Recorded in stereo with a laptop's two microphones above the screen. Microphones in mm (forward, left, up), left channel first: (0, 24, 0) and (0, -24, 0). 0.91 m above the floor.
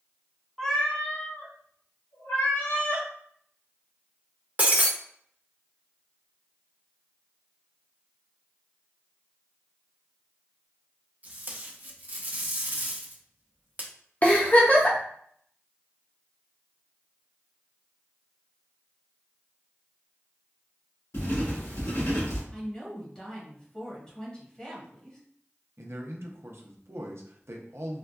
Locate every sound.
0.6 s a cat meowing: 10° left (ahead or behind), 0.6 m; by 3.1 s 70° left (ahead or behind), 1.6 m
4.6 s breaking glass: 30° right (ahead or behind), 0.6 m
11.2 s tape being pulled: 40° right (ahead or behind), 0.6 m
14.2 s a giggle: 35° left (ahead or behind), 0.5 m
21.1 s writing: 80° left, 1.4 m
22.5 s a woman speaking: 20° left (ahead or behind), 0.9 m
25.8 s a man speaking: 65° right (ahead or behind), 0.6 m